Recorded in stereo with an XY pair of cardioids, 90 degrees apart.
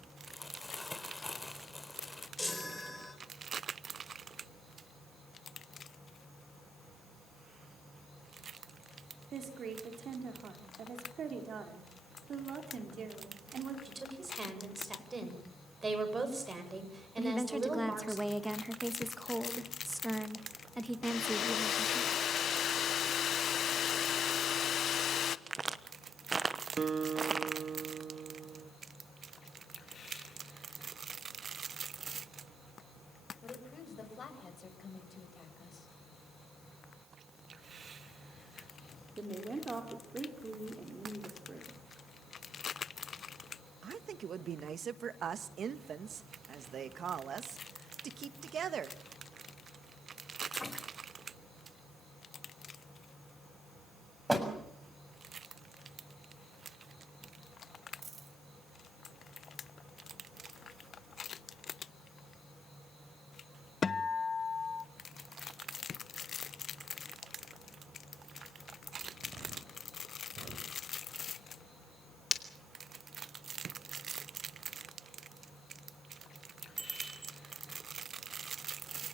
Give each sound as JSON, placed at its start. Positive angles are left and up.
{"t": 0.3, "sound": "crumpling", "azimuth_deg": 15, "distance_m": 3.0}
{"t": 2.4, "sound": "a chime", "azimuth_deg": 10, "distance_m": 5.5}
{"t": 9.3, "sound": "a woman speaking", "azimuth_deg": -65, "distance_m": 4.5}
{"t": 13.8, "sound": "a woman speaking", "azimuth_deg": -30, "distance_m": 7.5}
{"t": 17.2, "sound": "a woman speaking", "azimuth_deg": -10, "distance_m": 2.5}
{"t": 21.0, "sound": "a hair dryer", "azimuth_deg": 65, "distance_m": 0.9}
{"t": 25.5, "sound": "a crack", "azimuth_deg": -35, "distance_m": 1.3}
{"t": 26.8, "sound": "a guitar", "azimuth_deg": -45, "distance_m": 1.7}
{"t": 33.4, "sound": "a woman speaking", "azimuth_deg": 45, "distance_m": 6.5}
{"t": 39.2, "sound": "a woman speaking", "azimuth_deg": -30, "distance_m": 3.5}
{"t": 43.8, "sound": "a woman speaking", "azimuth_deg": -60, "distance_m": 1.5}
{"t": 50.5, "sound": "a splash", "azimuth_deg": 20, "distance_m": 3.0}
{"t": 54.3, "sound": "a door slam", "azimuth_deg": -10, "distance_m": 7.0}
{"t": 58.0, "sound": "a dropped coin", "azimuth_deg": -50, "distance_m": 3.5}
{"t": 63.8, "sound": "a guitar", "azimuth_deg": 40, "distance_m": 1.2}
{"t": 69.0, "sound": "a zipper", "azimuth_deg": -50, "distance_m": 6.5}
{"t": 72.3, "sound": "breaking glass", "azimuth_deg": 40, "distance_m": 2.5}
{"t": 76.8, "sound": "a bicycle bell", "azimuth_deg": -30, "distance_m": 2.5}